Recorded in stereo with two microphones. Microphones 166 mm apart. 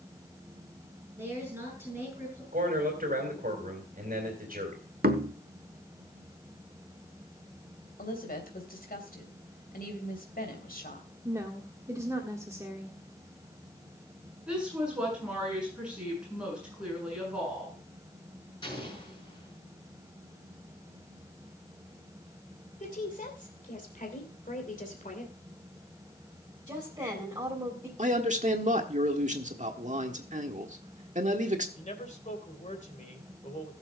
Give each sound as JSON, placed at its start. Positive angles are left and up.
{"t": 1.2, "sound": "a woman speaking", "side_deg": -15, "distance_m": 8.0}
{"t": 2.5, "sound": "a man speaking", "side_deg": -55, "distance_m": 3.5}
{"t": 5.0, "sound": "knocking", "side_deg": -75, "distance_m": 1.0}
{"t": 8.0, "sound": "a woman speaking", "side_deg": 65, "distance_m": 3.0}
{"t": 11.2, "sound": "a woman speaking", "side_deg": -20, "distance_m": 1.4}
{"t": 14.5, "sound": "a woman speaking", "side_deg": -5, "distance_m": 8.5}
{"t": 18.6, "sound": "an explosion", "side_deg": 30, "distance_m": 6.0}
{"t": 22.8, "sound": "a woman speaking", "side_deg": 55, "distance_m": 2.5}
{"t": 26.7, "sound": "a woman speaking", "side_deg": -25, "distance_m": 4.0}
{"t": 28.0, "sound": "a man speaking", "side_deg": -50, "distance_m": 1.4}
{"t": 31.8, "sound": "a man speaking", "side_deg": 50, "distance_m": 2.5}